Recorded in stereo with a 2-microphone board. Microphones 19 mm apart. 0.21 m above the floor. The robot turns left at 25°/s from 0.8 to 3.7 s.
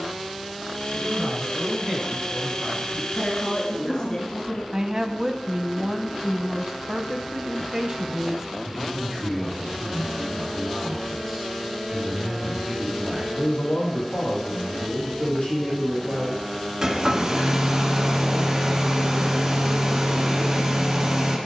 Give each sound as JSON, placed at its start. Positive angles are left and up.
{"t": 0.9, "sound": "a man speaking", "azimuth_deg": -100, "distance_m": 3.5}
{"t": 3.1, "sound": "a woman speaking", "side_deg": 25, "distance_m": 3.0}
{"t": 4.7, "sound": "a woman speaking", "side_deg": -30, "distance_m": 1.1}
{"t": 8.6, "sound": "a man speaking", "side_deg": -5, "distance_m": 4.5}
{"t": 13.3, "sound": "a man speaking", "side_deg": 50, "distance_m": 6.5}
{"t": 16.8, "sound": "a hair dryer", "side_deg": -35, "distance_m": 2.0}